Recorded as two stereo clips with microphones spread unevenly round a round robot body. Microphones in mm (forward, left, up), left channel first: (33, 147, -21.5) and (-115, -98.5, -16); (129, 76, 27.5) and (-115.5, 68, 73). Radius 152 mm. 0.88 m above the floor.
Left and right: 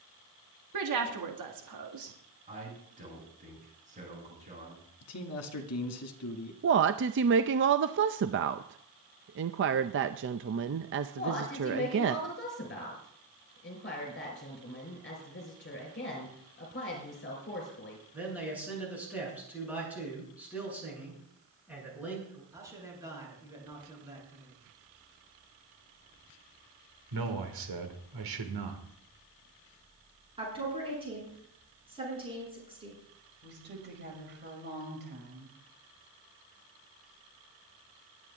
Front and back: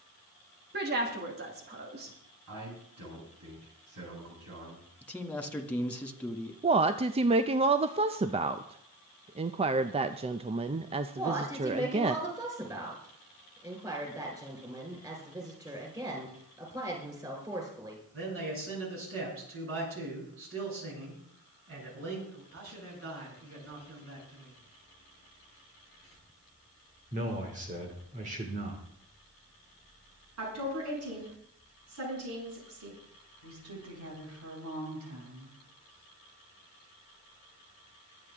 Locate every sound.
0.7 s a woman speaking: 125° right, 2.0 m
2.5 s a man speaking: 175° left, 9.5 m
5.0 s a man speaking: 80° left, 2 m
6.6 s a woman speaking: 110° right, 0.5 m
11.2 s a woman speaking: 110° left, 4.5 m
18.1 s a man speaking: 155° left, 9 m
22.5 s a man speaking: 160° left, 8.5 m
27.1 s a man speaking: 115° right, 2.5 m
30.4 s a woman speaking: 170° left, 8.5 m
33.4 s a woman speaking: 175° right, 5.5 m